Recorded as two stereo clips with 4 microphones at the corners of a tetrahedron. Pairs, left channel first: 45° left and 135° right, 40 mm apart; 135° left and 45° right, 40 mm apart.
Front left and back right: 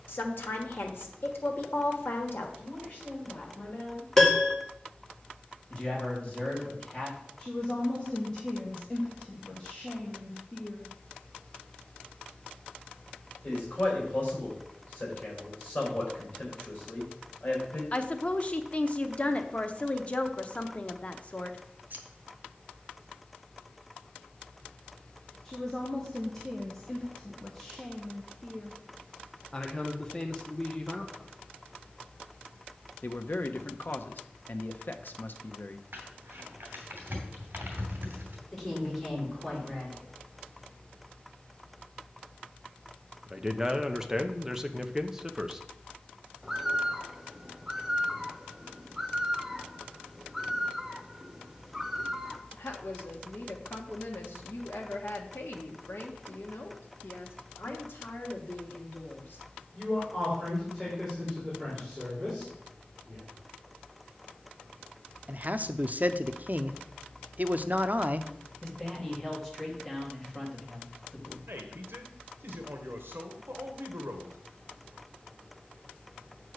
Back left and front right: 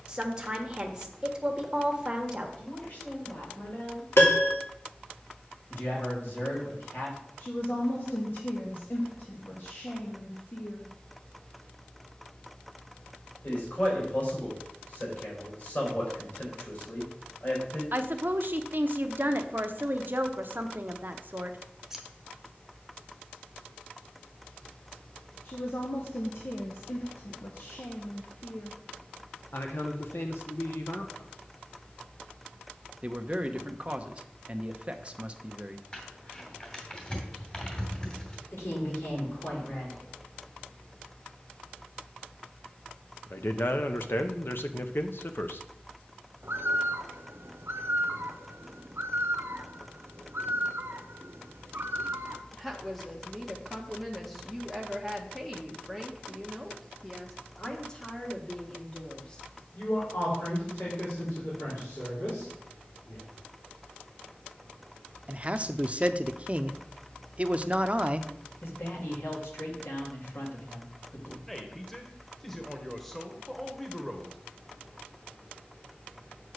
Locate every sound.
0.1 s a woman speaking: 25° left, 1.4 m
2.6 s a woman speaking: 95° left, 5.5 m
4.2 s a piano: 120° left, 1.6 m
5.7 s a man speaking: 105° left, 3.5 m
7.4 s a woman speaking: 110° left, 1.7 m
13.4 s a man speaking: 90° left, 5 m
17.9 s a woman speaking: 10° right, 0.8 m
21.9 s scissors: 130° right, 1.1 m
25.4 s a woman speaking: 125° left, 1.0 m
29.5 s a man speaking: 115° left, 0.9 m
33.0 s a man speaking: 15° left, 0.8 m
35.9 s crumpling: 160° right, 3 m
38.5 s a woman speaking: 130° left, 4.5 m
43.3 s a man speaking: 150° left, 0.8 m
46.4 s a bird: 55° right, 0.7 m
52.5 s a woman speaking: 50° left, 1.3 m
57.6 s a woman speaking: 65° left, 1.8 m
59.7 s a man speaking: 135° left, 4.5 m
65.3 s a man speaking: 100° right, 0.5 m
68.6 s a man speaking: 130° left, 2.5 m
71.5 s a man speaking: 140° right, 1.1 m